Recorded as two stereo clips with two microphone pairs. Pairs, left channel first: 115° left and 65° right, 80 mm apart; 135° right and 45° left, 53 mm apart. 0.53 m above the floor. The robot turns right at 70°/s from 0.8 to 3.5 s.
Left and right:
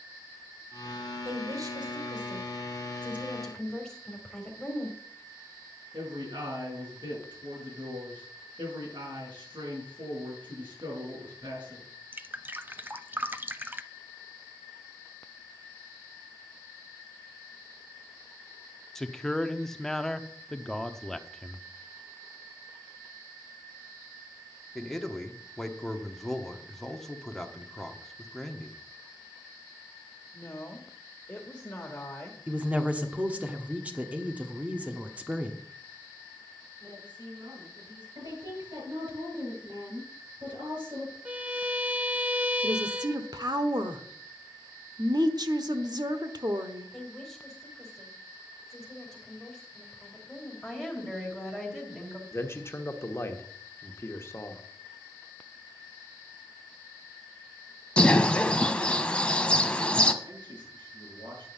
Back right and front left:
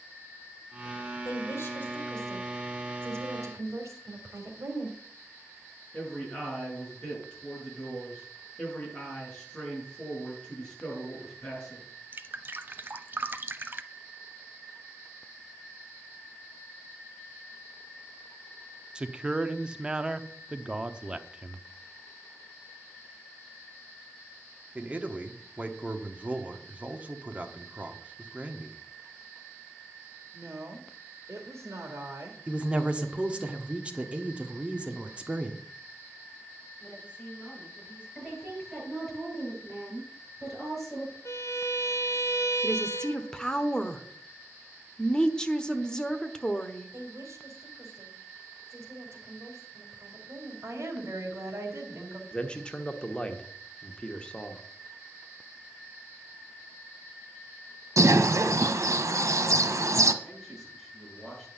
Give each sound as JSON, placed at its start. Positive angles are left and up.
{"t": 1.2, "sound": "a woman speaking", "azimuth_deg": -125, "distance_m": 2.5}
{"t": 5.9, "sound": "a man speaking", "azimuth_deg": -65, "distance_m": 6.0}
{"t": 12.1, "sound": "dripping", "azimuth_deg": 0, "distance_m": 0.6}
{"t": 18.9, "sound": "a man speaking", "azimuth_deg": 40, "distance_m": 0.6}
{"t": 24.8, "sound": "a man speaking", "azimuth_deg": 35, "distance_m": 1.1}
{"t": 30.3, "sound": "a woman speaking", "azimuth_deg": 50, "distance_m": 1.5}
{"t": 32.5, "sound": "a woman speaking", "azimuth_deg": -5, "distance_m": 1.3}
{"t": 36.8, "sound": "a woman speaking", "azimuth_deg": -80, "distance_m": 6.0}
{"t": 38.1, "sound": "a woman speaking", "azimuth_deg": -50, "distance_m": 8.0}
{"t": 41.2, "sound": "a violin", "azimuth_deg": -130, "distance_m": 0.7}
{"t": 42.6, "sound": "a woman speaking", "azimuth_deg": -60, "distance_m": 1.1}
{"t": 46.9, "sound": "a woman speaking", "azimuth_deg": 30, "distance_m": 3.0}
{"t": 50.6, "sound": "a woman speaking", "azimuth_deg": 20, "distance_m": 3.0}
{"t": 52.3, "sound": "a man speaking", "azimuth_deg": 160, "distance_m": 1.2}
{"t": 58.0, "sound": "a bird", "azimuth_deg": 40, "distance_m": 0.9}
{"t": 60.2, "sound": "a man speaking", "azimuth_deg": -55, "distance_m": 8.5}